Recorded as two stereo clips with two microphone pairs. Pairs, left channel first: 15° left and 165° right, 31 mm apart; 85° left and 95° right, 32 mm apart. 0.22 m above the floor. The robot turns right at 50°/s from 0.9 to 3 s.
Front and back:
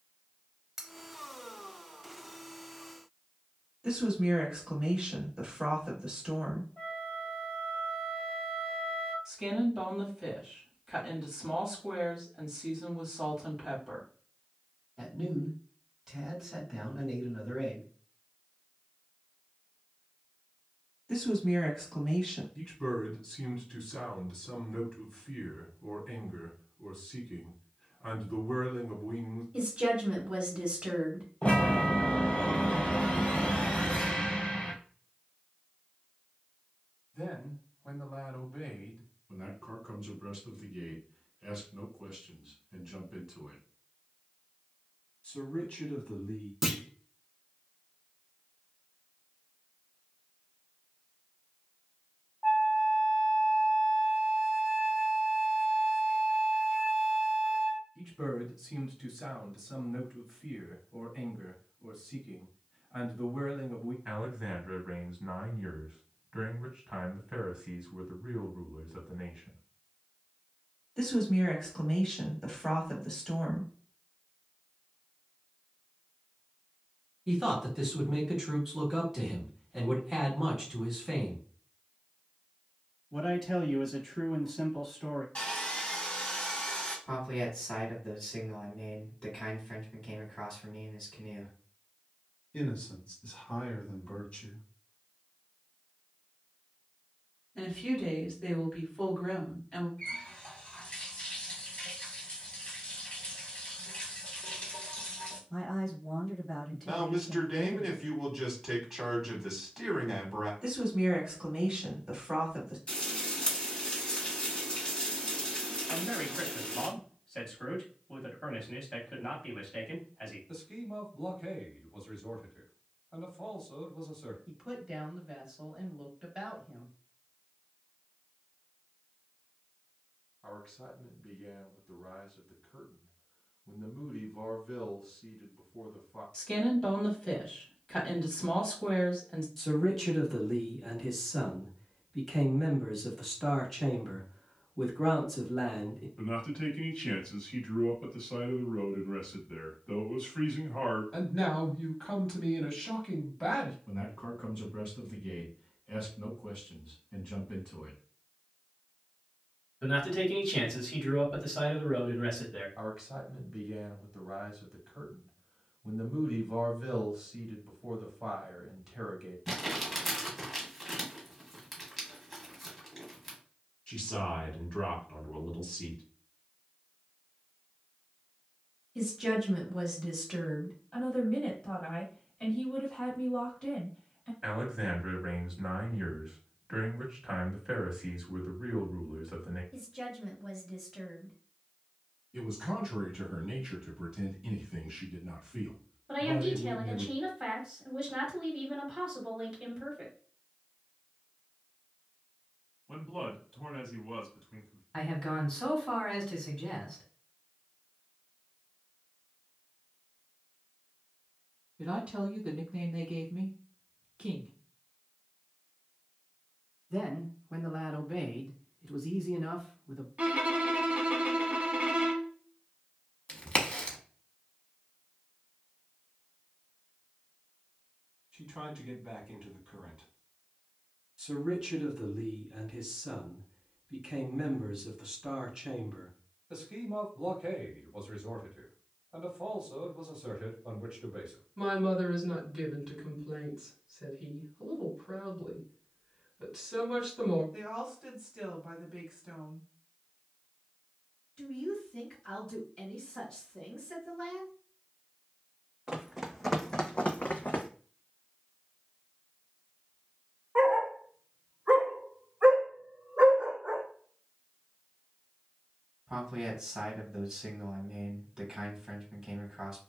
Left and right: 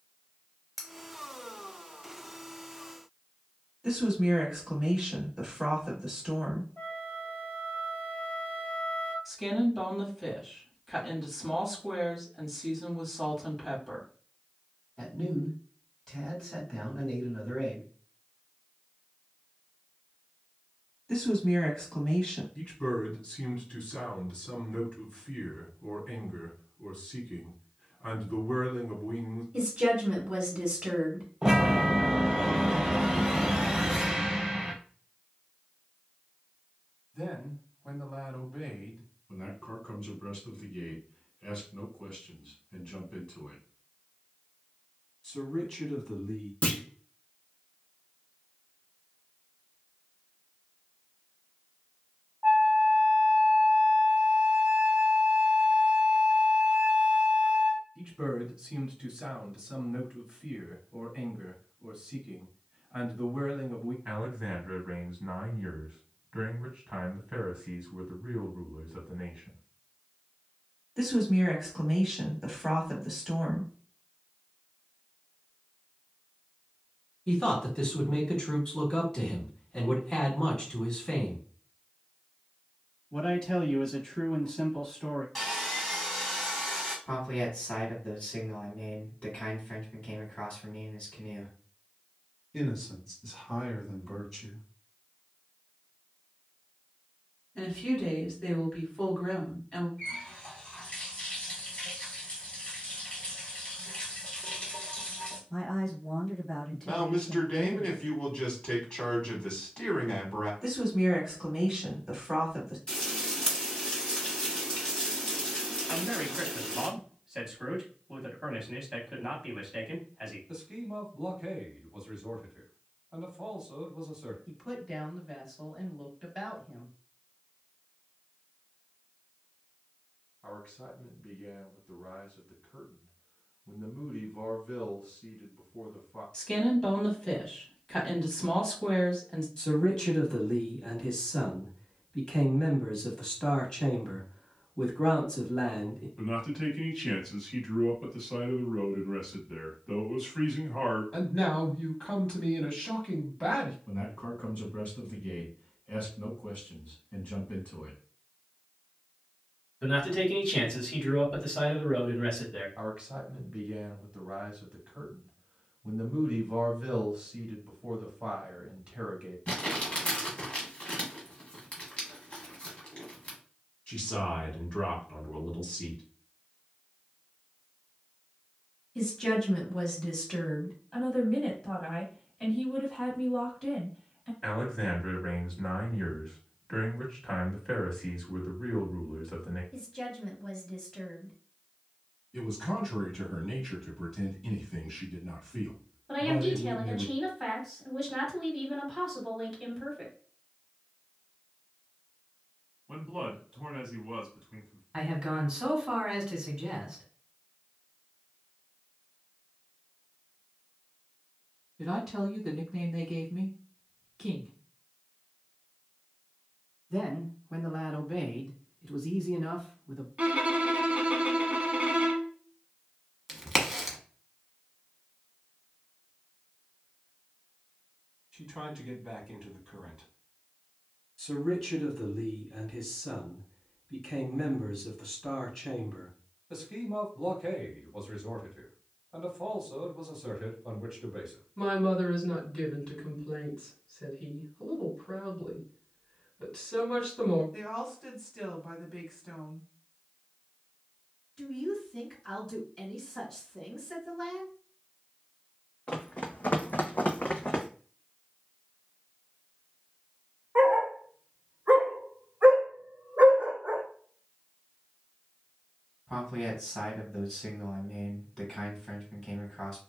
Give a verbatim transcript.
This was mere exclamation, the froth of the storm. Skin and bone the fish, cut into small squares and season with salt and pepper. At noon, Tad sat down and ate another egg. This was mere exclamation. Each bird seemed to sound some note of fear or anger or seeking, and the whirling of wings. His judgment was disturbed. Then, when the lad obeyed, when that car comes abreast of the gate, ask no questions and jump into it. Sir Richard of the Lee. Each bird seemed to sound some note of fear or anger or seeking, and the whirling of wings. Alexandra reigns nine years, during which time the Pharisees were the real rulers of the nation. This was mere exclamation, the froth of the storm. He thought that this would make the troops look up to him and would add much to his fame. What I tell you is a true and simple story. Promptly at sight of the signal I made, the kind Frenchman came across for me in his canoe. Innocence is higher than virtue. In a few days, they will be full grown and my eyes wandered about until... Now, Mister Damon, if you will just take charge of the steering apparatus. This was mere exclamation, the froth of the... "A Merry Christmas, Bob," said Scrooge, with an earnestness that could not be mistaken, as he... The scheme of blockade was resorted to, and a falsehood was asserted. He put down the vessel and looked about him. Our excitement began with the rise of the curtain, when the moody Varville seated before the fire. Skin and bone the fish, cut into small squares, and... Sir Richard of the Lee and his son became members of the Star Chamber, with grants of land. But not to take any chances, he drew up at the side of the road and rested there, though it was freezing hard. And now you come to me in a shocking bad... When that car comes abreast of the gate, ask no questions and jump into it. But not to take any chances, he drew up at the side of the road and rested there. Our excitement began with the rise of the curtain, when the moody Varville seated before the fire interrogated. She sighed and dropped onto a little seat. His judgment was disturbed. Another minute, thought I, and he would have had me locked in. Alexandra reigns nine years, during which time the Pharisees were the real rulers of the nation. His judgment was disturbed. It was contrary to her nature to pretend anything she did not feel. But I am but detailing a chain of facts and wish not to leave even a possible link imperfect. When Blood, torn as he was between... I have gone so far as to suggest... Did I tell you the nickname they gave me? King. Then, when the lad obeyed, it was easy enough with a... She tried to get back into the current. Sir Richard of the Lee and his son became members of the Star Chamber. The scheme of blockade was resorted to, and a falsehood was asserted on which to base it. My mother is not given to complaints, said he, a little proudly. But so much the more. They all stood still by the big stone. Do you think I'll do any such thing, said the lad. Promptly at sight of the signal I made, the kind Frenchman came across.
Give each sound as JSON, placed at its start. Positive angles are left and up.
{"t": 0.8, "sound": "cutlery clinking", "azimuth_deg": 170, "distance_m": 0.6}
{"t": 3.8, "sound": "a woman speaking", "azimuth_deg": -160, "distance_m": 0.9}
{"t": 6.8, "sound": "a flute", "azimuth_deg": 65, "distance_m": 0.9}
{"t": 9.2, "sound": "a woman speaking", "azimuth_deg": 170, "distance_m": 1.6}
{"t": 15.0, "sound": "a man speaking", "azimuth_deg": 130, "distance_m": 1.7}
{"t": 21.1, "sound": "a woman speaking", "azimuth_deg": 75, "distance_m": 1.0}
{"t": 22.6, "sound": "a man speaking", "azimuth_deg": 80, "distance_m": 1.9}
{"t": 29.5, "sound": "a woman speaking", "azimuth_deg": -150, "distance_m": 1.2}
{"t": 31.4, "sound": "a chime", "azimuth_deg": -25, "distance_m": 1.1}
{"t": 37.1, "sound": "a man speaking", "azimuth_deg": 10, "distance_m": 1.5}
{"t": 39.3, "sound": "a man speaking", "azimuth_deg": 125, "distance_m": 1.8}
{"t": 45.2, "sound": "a man speaking", "azimuth_deg": 20, "distance_m": 1.4}
{"t": 46.6, "sound": "a clunk", "azimuth_deg": 120, "distance_m": 0.7}
{"t": 52.4, "sound": "a flute", "azimuth_deg": -55, "distance_m": 0.7}
{"t": 58.0, "sound": "a man speaking", "azimuth_deg": -85, "distance_m": 1.6}
{"t": 64.0, "sound": "a man speaking", "azimuth_deg": -125, "distance_m": 1.6}
{"t": 71.0, "sound": "a woman speaking", "azimuth_deg": -15, "distance_m": 1.0}
{"t": 77.3, "sound": "a man speaking", "azimuth_deg": 135, "distance_m": 1.1}
{"t": 83.1, "sound": "a man speaking", "azimuth_deg": 95, "distance_m": 1.0}
{"t": 85.3, "sound": "sawing", "azimuth_deg": 10, "distance_m": 1.4}
{"t": 87.1, "sound": "a man speaking", "azimuth_deg": 85, "distance_m": 1.3}
{"t": 92.5, "sound": "a man speaking", "azimuth_deg": 10, "distance_m": 1.4}
{"t": 97.5, "sound": "a woman speaking", "azimuth_deg": 65, "distance_m": 1.8}
{"t": 100.0, "sound": "a running tap", "azimuth_deg": 55, "distance_m": 1.1}
{"t": 105.5, "sound": "a woman speaking", "azimuth_deg": 80, "distance_m": 1.0}
{"t": 106.8, "sound": "a man speaking", "azimuth_deg": 120, "distance_m": 1.2}
{"t": 110.6, "sound": "a woman speaking", "azimuth_deg": -155, "distance_m": 1.1}
{"t": 112.9, "sound": "frying", "azimuth_deg": 45, "distance_m": 1.9}
{"t": 115.9, "sound": "a man speaking", "azimuth_deg": -25, "distance_m": 1.0}
{"t": 120.5, "sound": "a man speaking", "azimuth_deg": -45, "distance_m": 1.0}
{"t": 124.5, "sound": "a woman speaking", "azimuth_deg": 170, "distance_m": 1.0}
{"t": 130.4, "sound": "a man speaking", "azimuth_deg": 70, "distance_m": 2.0}
{"t": 136.3, "sound": "a woman speaking", "azimuth_deg": 40, "distance_m": 1.3}
{"t": 139.6, "sound": "a man speaking", "azimuth_deg": 100, "distance_m": 1.2}
{"t": 146.2, "sound": "a man speaking", "azimuth_deg": 20, "distance_m": 1.1}
{"t": 151.1, "sound": "a man speaking", "azimuth_deg": 70, "distance_m": 1.3}
{"t": 153.9, "sound": "a man speaking", "azimuth_deg": 65, "distance_m": 2.0}
{"t": 159.8, "sound": "a man speaking", "azimuth_deg": 65, "distance_m": 1.6}
{"t": 162.8, "sound": "a man speaking", "azimuth_deg": -90, "distance_m": 1.2}
{"t": 169.5, "sound": "crumpling", "azimuth_deg": 110, "distance_m": 1.0}
{"t": 173.9, "sound": "a man speaking", "azimuth_deg": 55, "distance_m": 1.9}
{"t": 178.9, "sound": "a woman speaking", "azimuth_deg": 140, "distance_m": 1.1}
{"t": 180.9, "sound": "a woman speaking", "azimuth_deg": 25, "distance_m": 1.1}
{"t": 184.4, "sound": "a man speaking", "azimuth_deg": 130, "distance_m": 1.1}
{"t": 189.7, "sound": "a woman speaking", "azimuth_deg": 130, "distance_m": 1.1}
{"t": 192.3, "sound": "a man speaking", "azimuth_deg": 145, "distance_m": 1.3}
{"t": 196.1, "sound": "a woman speaking", "azimuth_deg": -175, "distance_m": 1.2}
{"t": 202.9, "sound": "a man speaking", "azimuth_deg": -55, "distance_m": 1.5}
{"t": 204.9, "sound": "a man speaking", "azimuth_deg": -35, "distance_m": 1.4}
{"t": 211.8, "sound": "a woman speaking", "azimuth_deg": 170, "distance_m": 1.1}
{"t": 216.9, "sound": "a man speaking", "azimuth_deg": 95, "distance_m": 1.2}
{"t": 220.2, "sound": "a violin", "azimuth_deg": -135, "distance_m": 0.5}
{"t": 223.3, "sound": "a crack", "azimuth_deg": -10, "distance_m": 0.8}
{"t": 228.3, "sound": "a man speaking", "azimuth_deg": -150, "distance_m": 1.8}
{"t": 231.2, "sound": "a man speaking", "azimuth_deg": 155, "distance_m": 1.9}
{"t": 236.5, "sound": "a man speaking", "azimuth_deg": -165, "distance_m": 1.3}
{"t": 241.6, "sound": "a woman speaking", "azimuth_deg": 120, "distance_m": 1.9}
{"t": 247.5, "sound": "a woman speaking", "azimuth_deg": 150, "distance_m": 1.0}
{"t": 251.4, "sound": "a woman speaking", "azimuth_deg": 40, "distance_m": 1.5}
{"t": 255.9, "sound": "running footsteps", "azimuth_deg": 130, "distance_m": 0.7}
{"t": 260.6, "sound": "a dog barking", "azimuth_deg": -115, "distance_m": 0.9}
{"t": 266.1, "sound": "a man speaking", "azimuth_deg": 130, "distance_m": 1.9}